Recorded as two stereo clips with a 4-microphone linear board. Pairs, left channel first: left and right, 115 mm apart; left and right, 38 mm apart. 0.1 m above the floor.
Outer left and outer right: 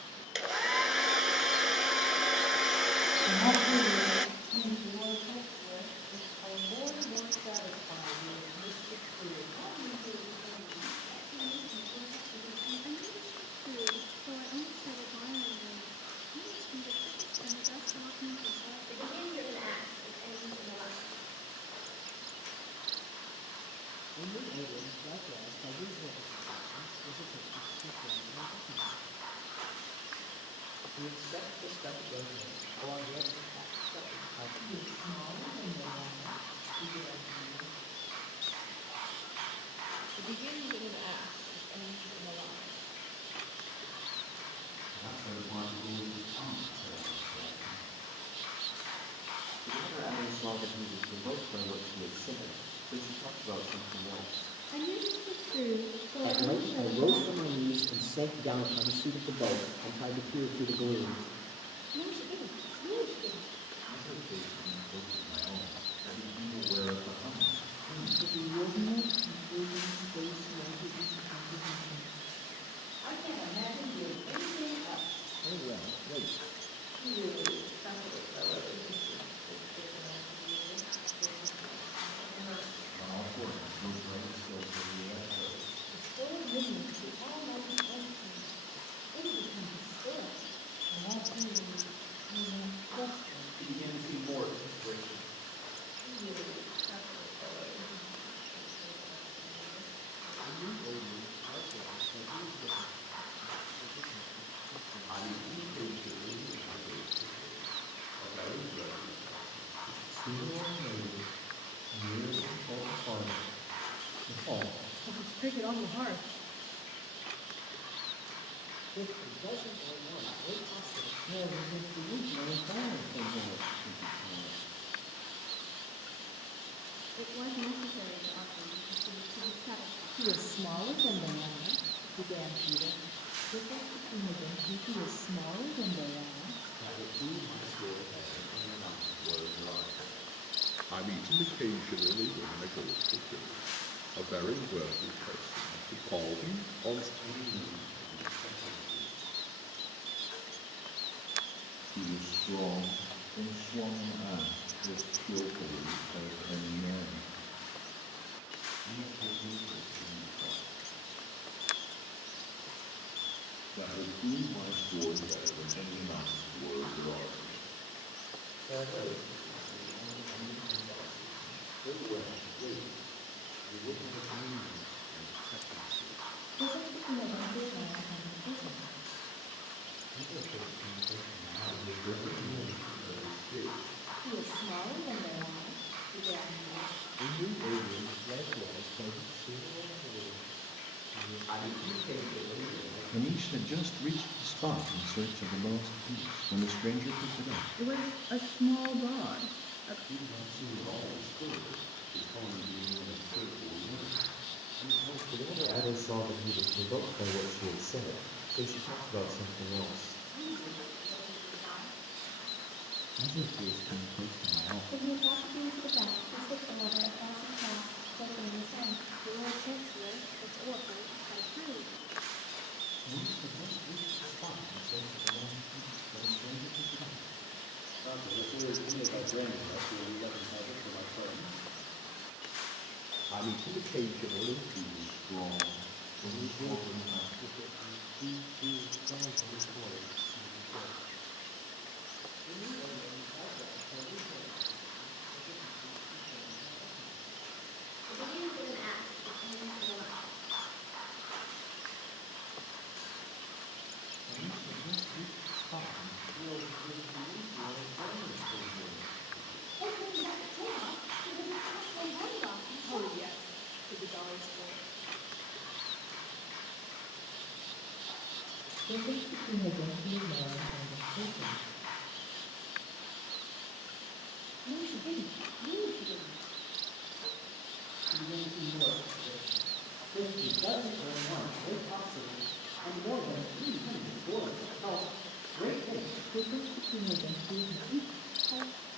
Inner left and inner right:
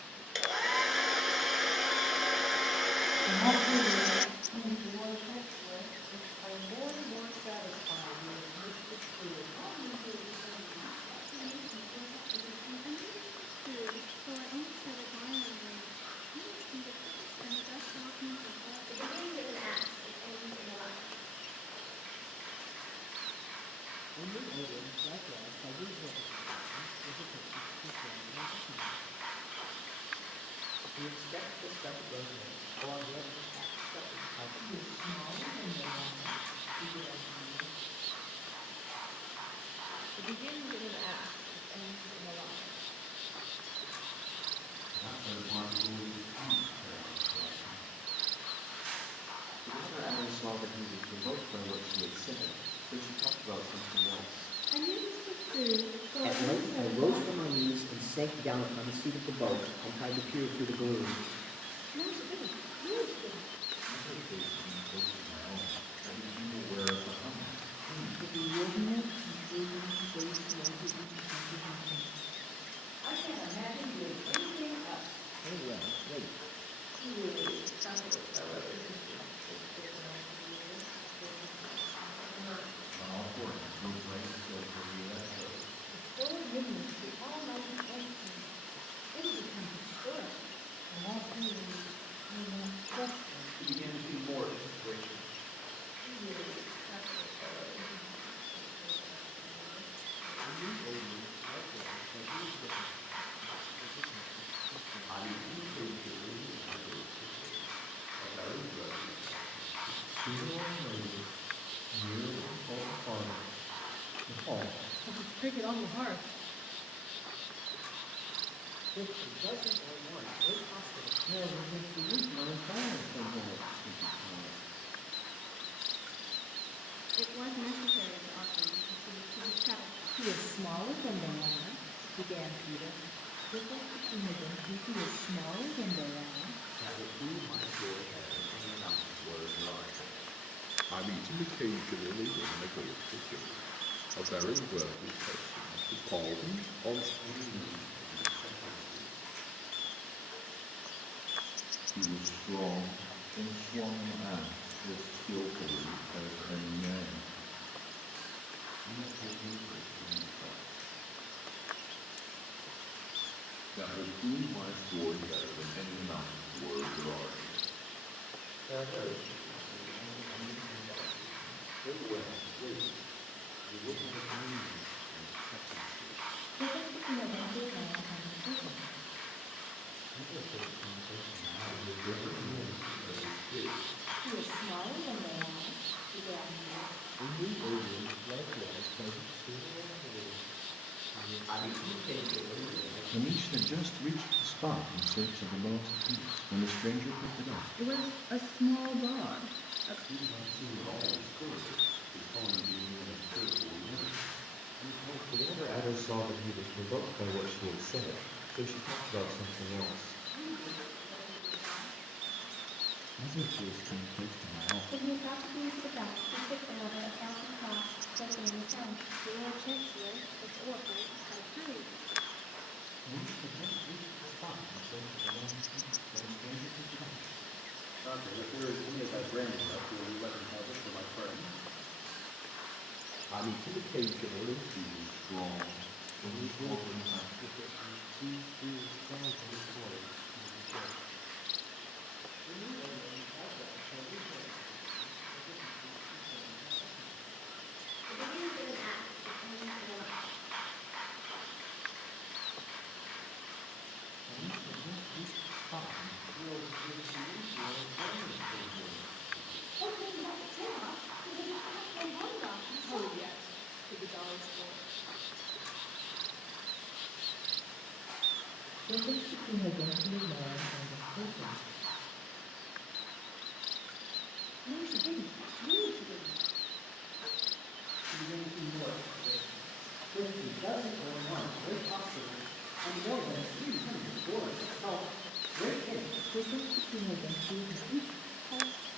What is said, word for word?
Absolutely. Your checklist is far more more satisfying when it listed clear non-linear returns. That's amazing. So yeah, it is true. And maybe this is true. So I only set admire when I need speed of service and the best documents are hard to The beginning of an find. act is ending in a life. In your items, like that, cover your representation with a picture to confirm identity. Insert the stuffed burger or get the text stuffing cover. The small and the long figure identity. The beginning of an act is ending in a life. Perhaps I'd want to go into town to set up a collection. Together, Adam saw that he was provoked by what she had said, so she talked about something else. I knew this was true, so At I night, I rose from my knees and sank down upon the seat of the boat and tried to peer through the gloom. No, wait, yours didn't. As I faced them close to my own, I became aware of the humming. The bewilderment and urgency faded largely into comprehension. I can't imagine doing anything else. Oh, well, wait. You suffer from a resistance to spiritual ideas, business, whatever. Well, according to a bright and skillfully electrode. It's full of minions the Almighty can't see. It becomes absurd. And all pain in that question. She began to feel more of his friction. You suffer from a resistance to spiritual ideas. In your odors, like that, cover his representation with a picture to confirm. I begin to take pictures and I take pictures of Adam's representation. Sooner or later, near or far apart, the fall. I'll just drink it on the hearth. If a dozen or one impossible can't resist the weak, my fire somewhere should be caught. It was necessary to offer him because he was to be satisfied. He is smaller than they are, began Peter. Professor Finnegan, he is smaller than they are. That will prove my story has any amount of word logic. I meet him occasionally when I go to the village. A very worthy person, I should call him. On pain of discrepancy. He was strong and swung aft as skillfully as any man. I must take interest in the fact. That will prove my story better than any amount of words or argument. Their ability is the only underlying causation. Very well, wait. There were no agreements and acceptances. Professor Finnegan gave out on the surface. Interface and personality. With different meanings as a shape. He is smaller than they are, began Peter. A new odor likewise covered sooner or later. I meet occasionally when I... Manish had just reached the spot in search of the lost piece when the stranger picked it up. It was a small dog. A... He did not seem at all discouraged, his tone being of cheerful sympathy. Together, Ada saw that he was provoked by what she had said, so she talked about something else. I knew, was his reply. As I faced him close to my own. When he had got the glue to the back, he slipped the lever across his clasp, opening the front. Lord Chancellor, its oracle had approved. Manish had just reached the spot in search of the lost piece when the stranger picked it up. Doctor, if there is any of that brandy left, will you let me have it for my friend? I meet him occasionally. He was strong and swung aft. Professor, please feel strongly for it to the request. A new odor like that covers representation with a picture to confirm identity. The beginning of an act is ending in a life. Manish had just reached the spot. Well, there seems like order somewhere. Oh, but he wasn't Taylor. He was his actual Moondog himself. Oh, yes, to the jolly sport. Professor Finnegan gave out on the surface. No, she didn't. Really, she didn't. She began to see more of his friction. With a dozen or one impossible and more than three hundred words of help, great things. Professor Finnegan gave out. Help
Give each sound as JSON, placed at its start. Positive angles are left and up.
{"t": 0.3, "sound": "a hair dryer", "side_deg": -5, "distance_m": 0.5}
{"t": 3.3, "sound": "a woman speaking", "side_deg": 30, "distance_m": 6.0}
{"t": 4.8, "sound": "a woman speaking", "side_deg": 30, "distance_m": 7.5}
{"t": 6.4, "sound": "a woman speaking", "side_deg": 10, "distance_m": 5.0}
{"t": 9.5, "sound": "a woman speaking", "side_deg": 15, "distance_m": 7.0}
{"t": 12.8, "sound": "a woman speaking", "side_deg": -20, "distance_m": 1.4}
{"t": 18.9, "sound": "a woman speaking", "side_deg": -20, "distance_m": 5.5}
{"t": 24.2, "sound": "a man speaking", "side_deg": 30, "distance_m": 1.4}
{"t": 31.0, "sound": "a man speaking", "side_deg": -35, "distance_m": 3.0}
{"t": 34.6, "sound": "a woman speaking", "side_deg": -5, "distance_m": 8.5}
{"t": 40.2, "sound": "a woman speaking", "side_deg": -55, "distance_m": 2.0}
{"t": 44.9, "sound": "a man speaking", "side_deg": -15, "distance_m": 8.0}
{"t": 49.7, "sound": "a man speaking", "side_deg": -15, "distance_m": 3.5}
{"t": 54.7, "sound": "a woman speaking", "side_deg": 15, "distance_m": 2.0}
{"t": 56.2, "sound": "a man speaking", "side_deg": -40, "distance_m": 2.5}
{"t": 61.9, "sound": "a woman speaking", "side_deg": -55, "distance_m": 2.0}
{"t": 63.9, "sound": "a man speaking", "side_deg": -5, "distance_m": 5.5}
{"t": 68.2, "sound": "a woman speaking", "side_deg": 20, "distance_m": 4.0}
{"t": 73.0, "sound": "a woman speaking", "side_deg": -10, "distance_m": 8.5}
{"t": 75.4, "sound": "a man speaking", "side_deg": 25, "distance_m": 1.2}
{"t": 77.0, "sound": "a woman speaking", "side_deg": 15, "distance_m": 7.5}
{"t": 82.9, "sound": "a man speaking", "side_deg": 30, "distance_m": 6.5}
{"t": 85.9, "sound": "a woman speaking", "side_deg": 55, "distance_m": 5.0}
{"t": 90.9, "sound": "a woman speaking", "side_deg": 70, "distance_m": 4.5}
{"t": 93.6, "sound": "a man speaking", "side_deg": 20, "distance_m": 9.0}
{"t": 96.0, "sound": "a woman speaking", "side_deg": -10, "distance_m": 8.0}
{"t": 100.4, "sound": "a man speaking", "side_deg": 15, "distance_m": 4.0}
{"t": 105.1, "sound": "a man speaking", "side_deg": -15, "distance_m": 8.5}
{"t": 110.1, "sound": "a man speaking", "side_deg": -45, "distance_m": 2.5}
{"t": 115.0, "sound": "a woman speaking", "side_deg": -25, "distance_m": 1.4}
{"t": 119.0, "sound": "a man speaking", "side_deg": 50, "distance_m": 2.0}
{"t": 121.2, "sound": "a man speaking", "side_deg": 45, "distance_m": 2.0}
{"t": 127.2, "sound": "a woman speaking", "side_deg": -35, "distance_m": 2.0}
{"t": 130.2, "sound": "a woman speaking", "side_deg": 30, "distance_m": 2.0}
{"t": 133.5, "sound": "a woman speaking", "side_deg": 55, "distance_m": 4.0}
{"t": 134.9, "sound": "a woman speaking", "side_deg": 35, "distance_m": 1.6}
{"t": 136.8, "sound": "a man speaking", "side_deg": 35, "distance_m": 5.0}
{"t": 140.9, "sound": "a man speaking", "side_deg": -5, "distance_m": 1.2}
{"t": 147.2, "sound": "a man speaking", "side_deg": -5, "distance_m": 7.0}
{"t": 151.9, "sound": "a man speaking", "side_deg": 50, "distance_m": 2.5}
{"t": 158.8, "sound": "a man speaking", "side_deg": -15, "distance_m": 8.0}
{"t": 163.8, "sound": "a man speaking", "side_deg": 70, "distance_m": 4.0}
{"t": 168.7, "sound": "a man speaking", "side_deg": 35, "distance_m": 6.5}
{"t": 171.8, "sound": "a man speaking", "side_deg": 60, "distance_m": 4.5}
{"t": 174.3, "sound": "a man speaking", "side_deg": 0, "distance_m": 1.3}
{"t": 176.6, "sound": "a woman speaking", "side_deg": 45, "distance_m": 4.0}
{"t": 180.1, "sound": "a man speaking", "side_deg": -25, "distance_m": 4.0}
{"t": 181.7, "sound": "a man speaking", "side_deg": -20, "distance_m": 7.5}
{"t": 184.2, "sound": "a woman speaking", "side_deg": 15, "distance_m": 5.0}
{"t": 187.2, "sound": "a man speaking", "side_deg": 5, "distance_m": 2.5}
{"t": 189.3, "sound": "a man speaking", "side_deg": -30, "distance_m": 3.0}
{"t": 191.5, "sound": "a man speaking", "side_deg": 15, "distance_m": 6.5}
{"t": 193.1, "sound": "a man speaking", "side_deg": 5, "distance_m": 1.3}
{"t": 197.8, "sound": "a woman speaking", "side_deg": -15, "distance_m": 1.2}
{"t": 200.1, "sound": "a man speaking", "side_deg": 40, "distance_m": 5.5}
{"t": 205.3, "sound": "a man speaking", "side_deg": 30, "distance_m": 2.0}
{"t": 210.3, "sound": "a woman speaking", "side_deg": 15, "distance_m": 9.0}
{"t": 213.2, "sound": "a man speaking", "side_deg": -15, "distance_m": 1.9}
{"t": 214.9, "sound": "a woman speaking", "side_deg": 45, "distance_m": 2.5}
{"t": 219.2, "sound": "a woman speaking", "side_deg": -30, "distance_m": 1.4}
{"t": 223.1, "sound": "a man speaking", "side_deg": 40, "distance_m": 3.0}
{"t": 228.0, "sound": "a man speaking", "side_deg": 75, "distance_m": 4.0}
{"t": 233.3, "sound": "a man speaking", "side_deg": 5, "distance_m": 2.0}
{"t": 234.7, "sound": "a man speaking", "side_deg": 45, "distance_m": 3.5}
{"t": 236.2, "sound": "a man speaking", "side_deg": 40, "distance_m": 2.5}
{"t": 242.4, "sound": "a man speaking", "side_deg": 20, "distance_m": 7.0}
{"t": 248.1, "sound": "a woman speaking", "side_deg": -15, "distance_m": 9.0}
{"t": 254.3, "sound": "a man speaking", "side_deg": 55, "distance_m": 4.5}
{"t": 256.3, "sound": "a man speaking", "side_deg": -10, "distance_m": 6.0}
{"t": 259.8, "sound": "a woman speaking", "side_deg": -15, "distance_m": 6.5}
{"t": 262.8, "sound": "a woman speaking", "side_deg": 0, "distance_m": 2.5}
{"t": 268.9, "sound": "a woman speaking", "side_deg": 55, "distance_m": 3.0}
{"t": 274.6, "sound": "a woman speaking", "side_deg": 15, "distance_m": 1.7}
{"t": 278.1, "sound": "a man speaking", "side_deg": 5, "distance_m": 5.0}
{"t": 280.1, "sound": "a man speaking", "side_deg": 15, "distance_m": 5.0}
{"t": 286.3, "sound": "a woman speaking", "side_deg": 60, "distance_m": 3.5}
{"t": 287.9, "sound": "a man speaking", "side_deg": -40, "distance_m": 1.3}